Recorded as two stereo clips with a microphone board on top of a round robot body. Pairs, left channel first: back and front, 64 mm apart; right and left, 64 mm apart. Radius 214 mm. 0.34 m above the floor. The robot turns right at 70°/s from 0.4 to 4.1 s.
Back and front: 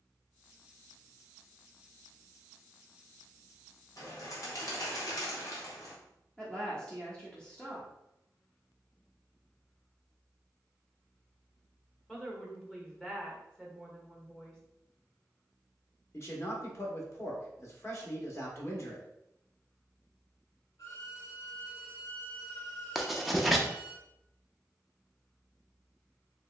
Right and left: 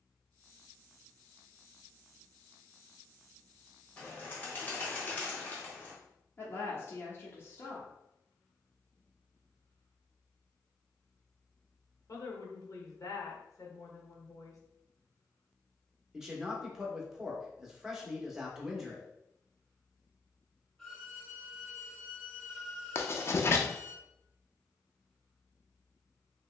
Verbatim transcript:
At last he asked her to stop. Mother wouldn't believe that, said more than one voice. It should not be put with pork, as fresh meat is apt to injure it.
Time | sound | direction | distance
4.0 | a bird | 160° right | 1.5 m
6.4 | a woman speaking | 110° right | 1.3 m
12.1 | a woman speaking | 105° right | 1.6 m
16.1 | a man speaking | 170° left | 1.5 m
20.8 | a violin | 175° right | 1.6 m
22.9 | writing | 90° right | 0.8 m